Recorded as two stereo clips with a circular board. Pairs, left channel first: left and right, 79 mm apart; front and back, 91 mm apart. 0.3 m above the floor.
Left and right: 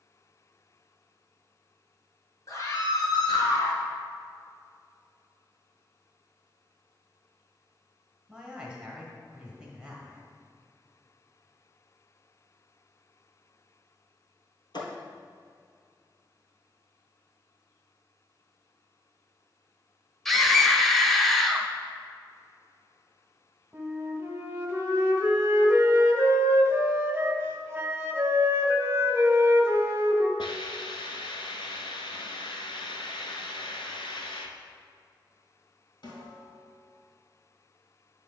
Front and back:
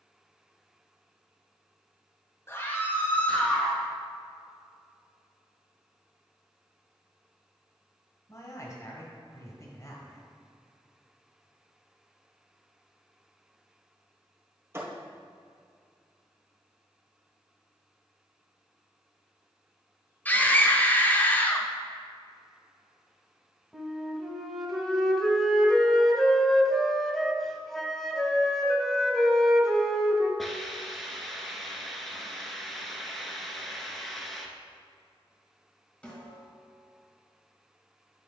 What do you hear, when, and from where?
2.5 s a scream: 55° left, 1.9 m; by 3.8 s 85° left, 2.5 m
8.3 s a man speaking: 15° right, 1.4 m
14.7 s a thud: 115° left, 1.4 m
20.2 s a scream: 5° left, 0.9 m
23.7 s a flute: 85° right, 1.0 m
30.4 s a hiss: 90° left, 0.9 m
36.0 s a snare drum: 75° left, 2.5 m